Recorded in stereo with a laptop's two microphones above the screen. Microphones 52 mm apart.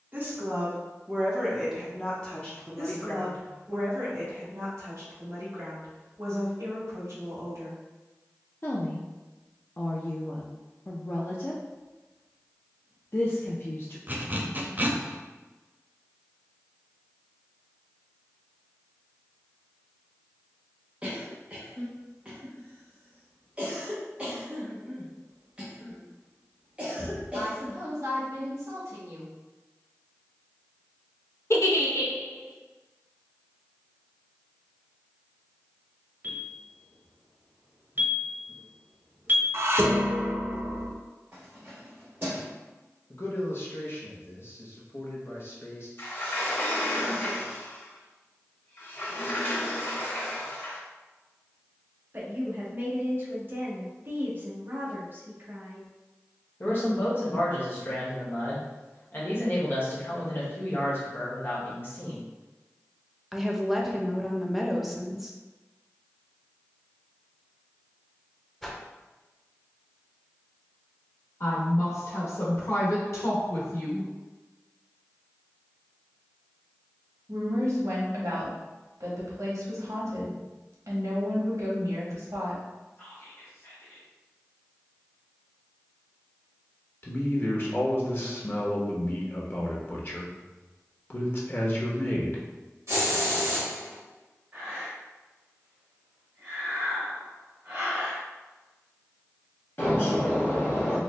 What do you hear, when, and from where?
0.1 s a woman speaking: 35° right (ahead or behind), 1.2 m; by 3.8 s 40° left (ahead or behind), 1.3 m
2.8 s a woman speaking: 60° right (ahead or behind), 1.6 m
8.6 s a woman speaking: 45° left (ahead or behind), 0.5 m
14.1 s a zipper: 35° right (ahead or behind), 0.5 m
21.0 s a cough: 20° right (ahead or behind), 0.6 m
27.3 s a woman speaking: 70° right (ahead or behind), 1.6 m
31.5 s a giggle: 65° left (ahead or behind), 0.5 m
36.2 s a bell: 35° right (ahead or behind), 0.9 m
39.5 s dishes clattering: 55° right (ahead or behind), 0.5 m
41.3 s keys jangling: 40° right (ahead or behind), 1.9 m
43.1 s a man speaking: 50° left (ahead or behind), 0.6 m
46.0 s a sliding door: 40° left (ahead or behind), 0.8 m
52.1 s a woman speaking: 40° right (ahead or behind), 0.8 m
56.6 s a man speaking: 45° left (ahead or behind), 1.1 m
63.3 s a woman speaking: 5° right (ahead or behind), 0.6 m
68.6 s a whoosh: 5° left (ahead or behind), 0.6 m
71.4 s a woman speaking: 60° left (ahead or behind), 1.3 m
77.3 s a woman speaking: 70° right (ahead or behind), 1.2 m
83.0 s whispering: 45° left (ahead or behind), 0.8 m
87.0 s a man speaking: 40° left (ahead or behind), 0.9 m
92.9 s a hiss: 50° right (ahead or behind), 1.6 m
94.5 s breathing: 20° right (ahead or behind), 1.7 m
99.8 s a bird: 40° left (ahead or behind), 1.1 m